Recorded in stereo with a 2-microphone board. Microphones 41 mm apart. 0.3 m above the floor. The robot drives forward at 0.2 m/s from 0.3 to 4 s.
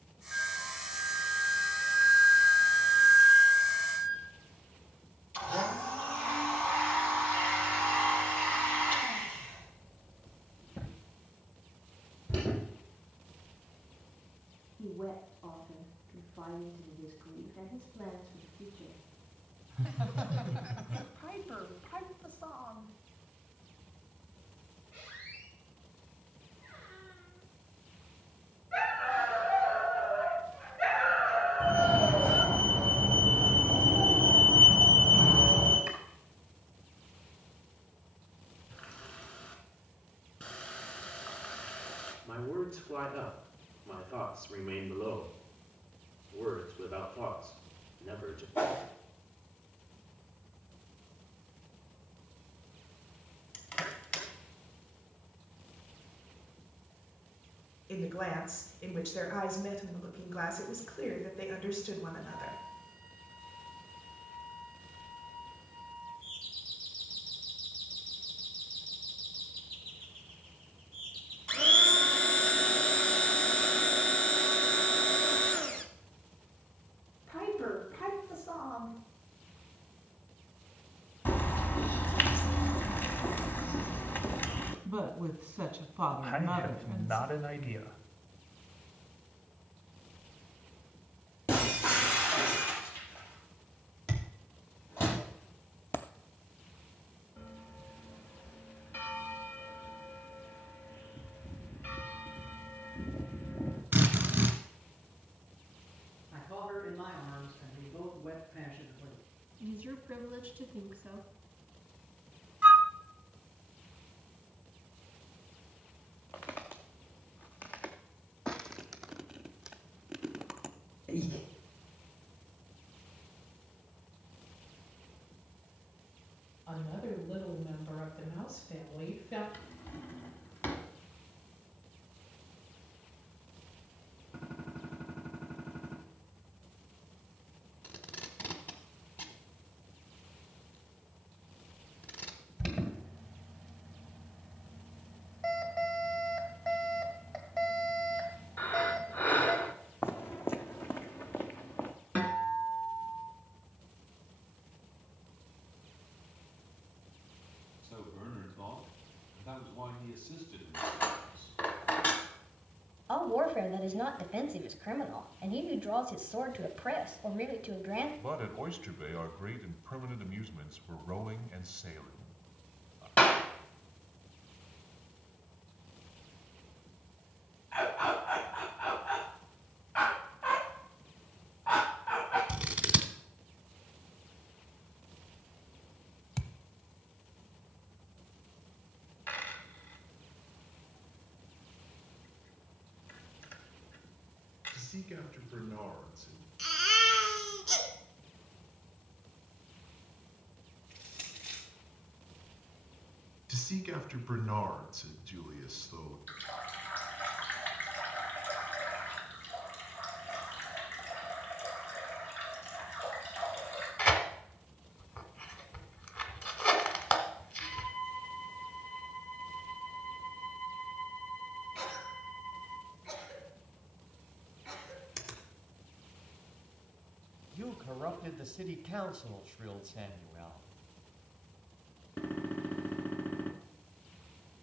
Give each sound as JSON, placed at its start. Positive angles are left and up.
{"t": 0.3, "sound": "a flute", "side_deg": -5, "distance_m": 0.6}
{"t": 5.3, "sound": "a blender", "side_deg": 40, "distance_m": 6.0}
{"t": 12.3, "sound": "an alarm", "side_deg": 75, "distance_m": 6.0}
{"t": 14.8, "sound": "a woman speaking", "side_deg": 35, "distance_m": 1.8}
{"t": 19.7, "sound": "laughter", "side_deg": -20, "distance_m": 2.0}
{"t": 21.1, "sound": "a woman speaking", "side_deg": 40, "distance_m": 1.4}
{"t": 24.9, "sound": "a squeak", "side_deg": 60, "distance_m": 6.0}
{"t": 28.7, "sound": "a dog barking", "side_deg": 20, "distance_m": 1.0}
{"t": 31.6, "sound": "a fire alarm", "side_deg": 35, "distance_m": 7.5}
{"t": 35.9, "sound": "chopping", "side_deg": -25, "distance_m": 4.5}
{"t": 38.7, "sound": "a running tap", "side_deg": 35, "distance_m": 2.5}
{"t": 42.2, "sound": "a man speaking", "side_deg": 25, "distance_m": 7.0}
{"t": 48.5, "sound": "a whoosh", "side_deg": 65, "distance_m": 2.5}
{"t": 53.5, "sound": "crushing", "side_deg": 45, "distance_m": 2.5}
{"t": 57.9, "sound": "a woman speaking", "side_deg": 60, "distance_m": 4.0}
{"t": 62.3, "sound": "a flute", "side_deg": 10, "distance_m": 4.0}
{"t": 66.2, "sound": "a doorbell", "side_deg": 20, "distance_m": 3.5}
{"t": 71.5, "sound": "a blender", "side_deg": 25, "distance_m": 0.8}
{"t": 77.3, "sound": "a woman speaking", "side_deg": 75, "distance_m": 5.0}
{"t": 81.2, "sound": "a bird", "side_deg": 60, "distance_m": 0.8}
{"t": 84.8, "sound": "a woman speaking", "side_deg": -35, "distance_m": 2.5}
{"t": 86.2, "sound": "a man speaking", "side_deg": 25, "distance_m": 1.1}
{"t": 91.5, "sound": "breaking glass", "side_deg": 70, "distance_m": 5.0}
{"t": 94.1, "sound": "a thud", "side_deg": 15, "distance_m": 3.5}
{"t": 95.9, "sound": "a dropped coin", "side_deg": 70, "distance_m": 0.5}
{"t": 97.4, "sound": "a bell", "side_deg": 65, "distance_m": 1.8}
{"t": 103.9, "sound": "a drill", "side_deg": -50, "distance_m": 1.5}
{"t": 106.3, "sound": "a man speaking", "side_deg": 35, "distance_m": 5.0}
{"t": 109.6, "sound": "a woman speaking", "side_deg": -35, "distance_m": 2.0}
{"t": 112.6, "sound": "a flute", "side_deg": -35, "distance_m": 0.9}
{"t": 116.3, "sound": "footsteps", "side_deg": 60, "distance_m": 1.6}
{"t": 118.7, "sound": "chewing", "side_deg": -15, "distance_m": 0.5}
{"t": 121.1, "sound": "breathing", "side_deg": 40, "distance_m": 2.5}
{"t": 126.7, "sound": "a woman speaking", "side_deg": 60, "distance_m": 6.5}
{"t": 129.5, "sound": "a drawer", "side_deg": 65, "distance_m": 1.2}
{"t": 134.3, "sound": "a gunshot", "side_deg": -5, "distance_m": 3.0}
{"t": 137.8, "sound": "tape being pulled", "side_deg": 55, "distance_m": 1.1}
{"t": 142.6, "sound": "an alarm", "side_deg": 20, "distance_m": 1.9}
{"t": 148.6, "sound": "breathing", "side_deg": 55, "distance_m": 0.7}
{"t": 150.0, "sound": "footsteps", "side_deg": 65, "distance_m": 0.7}
{"t": 152.2, "sound": "a guitar", "side_deg": 45, "distance_m": 2.5}
{"t": 157.8, "sound": "a man speaking", "side_deg": 45, "distance_m": 6.5}
{"t": 160.7, "sound": "cutlery clinking", "side_deg": 50, "distance_m": 1.1}
{"t": 163.1, "sound": "a woman speaking", "side_deg": -20, "distance_m": 1.0}
{"t": 168.2, "sound": "a man speaking", "side_deg": -20, "distance_m": 1.2}
{"t": 173.2, "sound": "a clap", "side_deg": 45, "distance_m": 1.6}
{"t": 177.7, "sound": "a dog barking", "side_deg": 55, "distance_m": 7.5}
{"t": 182.5, "sound": "scissors", "side_deg": -30, "distance_m": 0.8}
{"t": 186.4, "sound": "a thud", "side_deg": 15, "distance_m": 0.6}
{"t": 189.3, "sound": "a dropped coin", "side_deg": 60, "distance_m": 1.0}
{"t": 194.7, "sound": "a man speaking", "side_deg": -10, "distance_m": 4.0}
{"t": 196.6, "sound": "a baby crying", "side_deg": 10, "distance_m": 1.6}
{"t": 200.9, "sound": "crushing", "side_deg": 30, "distance_m": 6.5}
{"t": 203.5, "sound": "a man speaking", "side_deg": -10, "distance_m": 1.8}
{"t": 206.3, "sound": "a running tap", "side_deg": 45, "distance_m": 2.5}
{"t": 209.3, "sound": "a running tap", "side_deg": 80, "distance_m": 3.5}
{"t": 214.0, "sound": "tearing paper", "side_deg": 45, "distance_m": 1.2}
{"t": 217.6, "sound": "a violin", "side_deg": 60, "distance_m": 5.0}
{"t": 221.8, "sound": "a cough", "side_deg": 10, "distance_m": 5.0}
{"t": 225.2, "sound": "a finger snap", "side_deg": 5, "distance_m": 1.8}
{"t": 227.5, "sound": "a man speaking", "side_deg": -20, "distance_m": 1.1}
{"t": 232.2, "sound": "a gunshot", "side_deg": 55, "distance_m": 1.3}